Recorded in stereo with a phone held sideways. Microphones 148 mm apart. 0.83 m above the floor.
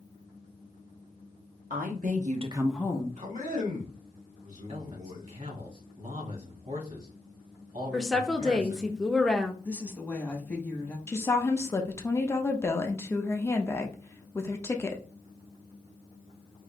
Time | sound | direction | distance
1.7 | a woman speaking | 70° right (ahead or behind) | 1.4 m
3.2 | a man speaking | 60° right (ahead or behind) | 1.9 m
4.7 | a man speaking | 60° right (ahead or behind) | 2.0 m
7.9 | a woman speaking | 5° left (ahead or behind) | 0.7 m
9.7 | a woman speaking | 10° left (ahead or behind) | 0.9 m
11.1 | a woman speaking | 20° left (ahead or behind) | 0.6 m